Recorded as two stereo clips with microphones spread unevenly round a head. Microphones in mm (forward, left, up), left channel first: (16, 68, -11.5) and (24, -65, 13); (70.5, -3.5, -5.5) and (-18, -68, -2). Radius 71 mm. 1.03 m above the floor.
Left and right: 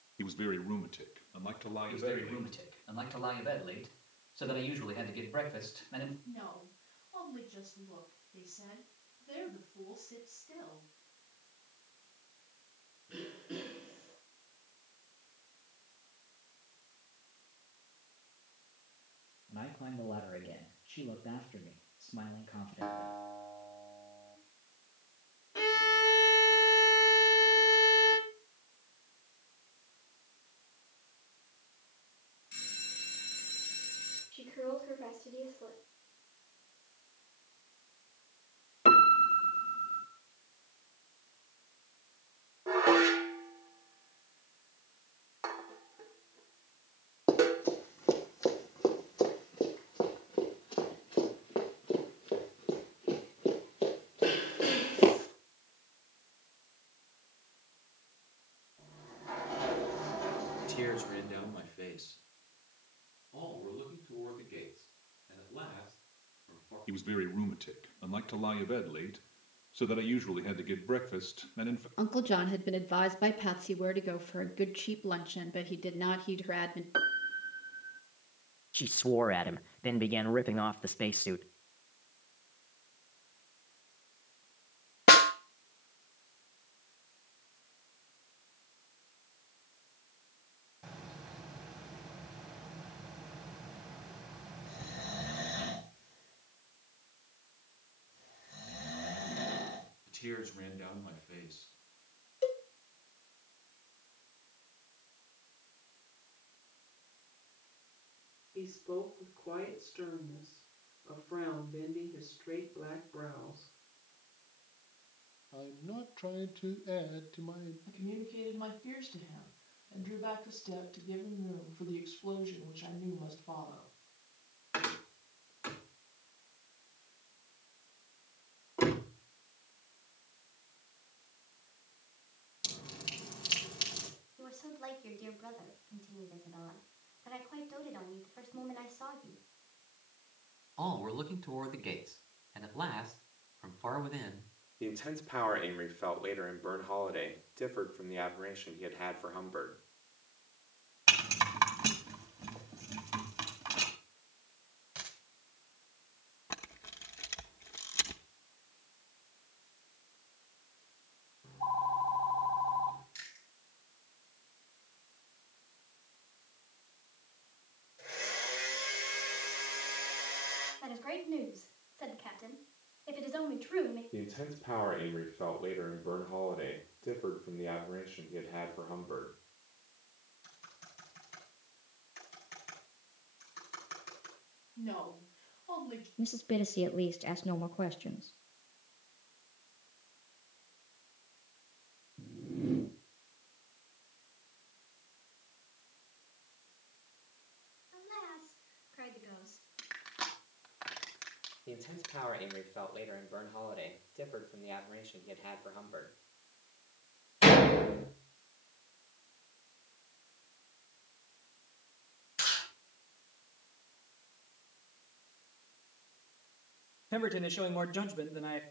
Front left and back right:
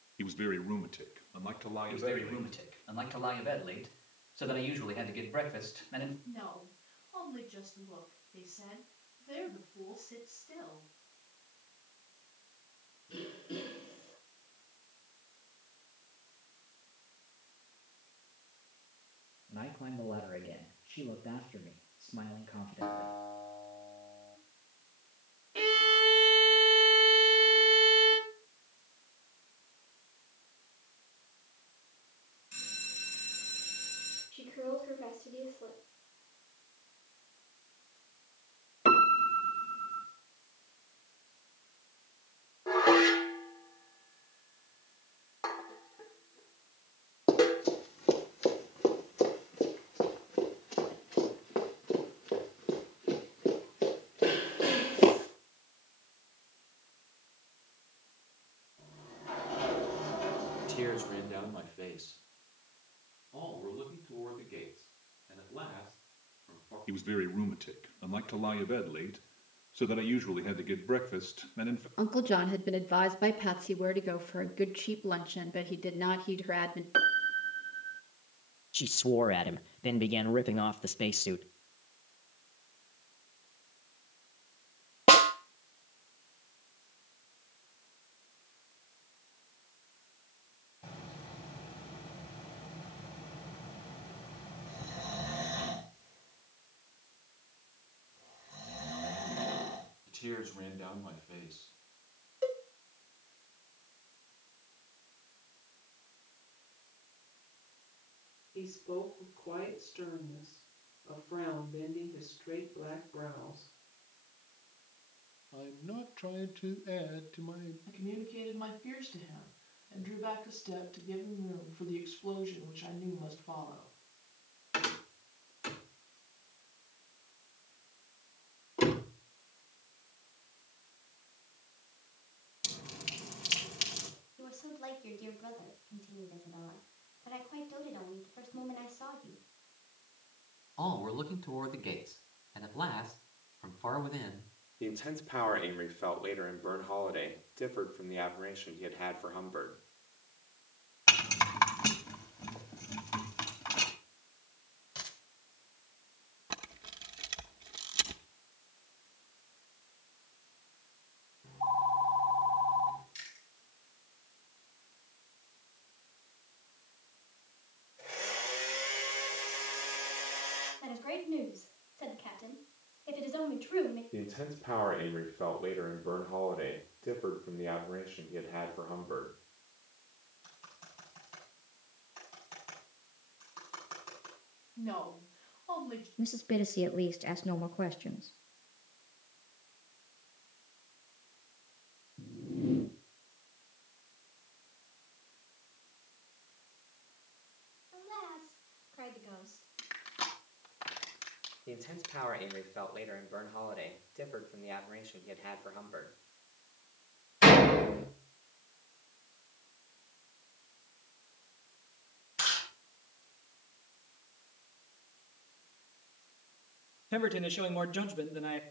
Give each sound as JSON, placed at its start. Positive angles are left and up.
{"t": 0.2, "sound": "a man speaking", "azimuth_deg": 30, "distance_m": 1.0}
{"t": 1.9, "sound": "a man speaking", "azimuth_deg": 40, "distance_m": 7.0}
{"t": 6.2, "sound": "a woman speaking", "azimuth_deg": 55, "distance_m": 8.0}
{"t": 13.1, "sound": "throat clearing", "azimuth_deg": 0, "distance_m": 6.5}
{"t": 19.5, "sound": "a man speaking", "azimuth_deg": 60, "distance_m": 1.7}
{"t": 22.8, "sound": "a guitar", "azimuth_deg": 0, "distance_m": 1.4}
{"t": 25.6, "sound": "a violin", "azimuth_deg": 160, "distance_m": 0.5}
{"t": 32.5, "sound": "a bell", "azimuth_deg": 85, "distance_m": 5.0}
{"t": 34.3, "sound": "a woman speaking", "azimuth_deg": 20, "distance_m": 4.5}
{"t": 38.9, "sound": "a piano", "azimuth_deg": 65, "distance_m": 1.3}
{"t": 42.7, "sound": "dishes clattering", "azimuth_deg": -20, "distance_m": 1.2}
{"t": 47.3, "sound": "running footsteps", "azimuth_deg": 10, "distance_m": 1.9}
{"t": 54.2, "sound": "throat clearing", "azimuth_deg": 70, "distance_m": 3.5}
{"t": 58.8, "sound": "a sliding door", "azimuth_deg": 20, "distance_m": 5.0}
{"t": 60.6, "sound": "a man speaking", "azimuth_deg": 80, "distance_m": 3.0}
{"t": 63.3, "sound": "a man speaking", "azimuth_deg": 65, "distance_m": 8.5}
{"t": 66.9, "sound": "a man speaking", "azimuth_deg": 55, "distance_m": 1.7}
{"t": 72.0, "sound": "a woman speaking", "azimuth_deg": 55, "distance_m": 1.5}
{"t": 76.9, "sound": "a piano", "azimuth_deg": -140, "distance_m": 0.6}
{"t": 78.7, "sound": "a man speaking", "azimuth_deg": 20, "distance_m": 0.5}
{"t": 85.1, "sound": "a snare drum", "azimuth_deg": 90, "distance_m": 0.9}
{"t": 90.8, "sound": "a hiss", "azimuth_deg": 0, "distance_m": 3.5}
{"t": 94.7, "sound": "snoring", "azimuth_deg": 80, "distance_m": 2.5}
{"t": 100.1, "sound": "a man speaking", "azimuth_deg": 90, "distance_m": 4.0}
{"t": 102.4, "sound": "a cowbell", "azimuth_deg": 145, "distance_m": 0.6}
{"t": 108.5, "sound": "a woman speaking", "azimuth_deg": 20, "distance_m": 9.5}
{"t": 115.5, "sound": "a man speaking", "azimuth_deg": 35, "distance_m": 1.6}
{"t": 117.9, "sound": "a woman speaking", "azimuth_deg": 40, "distance_m": 9.0}
{"t": 124.7, "sound": "a cupboard door", "azimuth_deg": 20, "distance_m": 2.5}
{"t": 128.8, "sound": "a door slam", "azimuth_deg": 25, "distance_m": 2.0}
{"t": 132.6, "sound": "dripping", "azimuth_deg": 40, "distance_m": 3.0}
{"t": 134.4, "sound": "a woman speaking", "azimuth_deg": 10, "distance_m": 7.0}
{"t": 140.8, "sound": "a man speaking", "azimuth_deg": -5, "distance_m": 3.5}
{"t": 144.8, "sound": "a man speaking", "azimuth_deg": 15, "distance_m": 3.0}
{"t": 151.1, "sound": "a rattle", "azimuth_deg": -20, "distance_m": 1.7}
{"t": 154.9, "sound": "a dropped coin", "azimuth_deg": -10, "distance_m": 1.9}
{"t": 156.5, "sound": "a camera shutter", "azimuth_deg": 170, "distance_m": 0.7}
{"t": 161.4, "sound": "a phone ringing", "azimuth_deg": 35, "distance_m": 2.0}
{"t": 163.2, "sound": "chewing", "azimuth_deg": 20, "distance_m": 5.5}
{"t": 168.0, "sound": "a blender", "azimuth_deg": 80, "distance_m": 8.5}
{"t": 170.8, "sound": "a woman speaking", "azimuth_deg": 10, "distance_m": 6.5}
{"t": 174.1, "sound": "a man speaking", "azimuth_deg": 50, "distance_m": 2.5}
{"t": 180.4, "sound": "typing on a keyboard", "azimuth_deg": 90, "distance_m": 8.0}
{"t": 184.8, "sound": "a woman speaking", "azimuth_deg": 65, "distance_m": 8.0}
{"t": 186.2, "sound": "a woman speaking", "azimuth_deg": 50, "distance_m": 0.5}
{"t": 192.2, "sound": "a whoosh", "azimuth_deg": 5, "distance_m": 5.0}
{"t": 197.9, "sound": "a woman speaking", "azimuth_deg": 95, "distance_m": 3.5}
{"t": 199.8, "sound": "crushing", "azimuth_deg": 10, "distance_m": 3.0}
{"t": 201.7, "sound": "a man speaking", "azimuth_deg": 45, "distance_m": 3.0}
{"t": 207.4, "sound": "a door slam", "azimuth_deg": 45, "distance_m": 5.5}
{"t": 212.4, "sound": "chewing", "azimuth_deg": 75, "distance_m": 8.0}
{"t": 217.1, "sound": "a man speaking", "azimuth_deg": 30, "distance_m": 2.0}